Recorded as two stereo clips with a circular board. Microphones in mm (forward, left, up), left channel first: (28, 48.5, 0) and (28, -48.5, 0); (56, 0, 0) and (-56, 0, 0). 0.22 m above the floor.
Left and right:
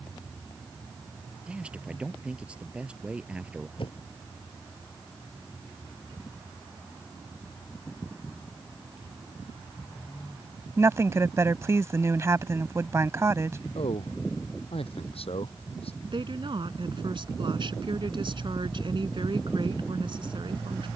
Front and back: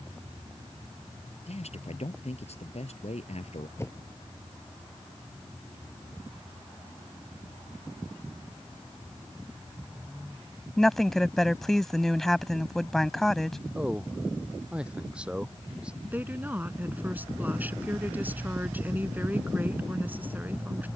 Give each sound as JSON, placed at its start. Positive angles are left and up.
{"t": 1.5, "sound": "a man speaking", "azimuth_deg": -10}
{"t": 3.8, "sound": "a whoosh", "azimuth_deg": 65}
{"t": 10.8, "sound": "a woman speaking", "azimuth_deg": -85}
{"t": 13.8, "sound": "a man speaking", "azimuth_deg": 100}
{"t": 16.0, "sound": "a woman speaking", "azimuth_deg": -110}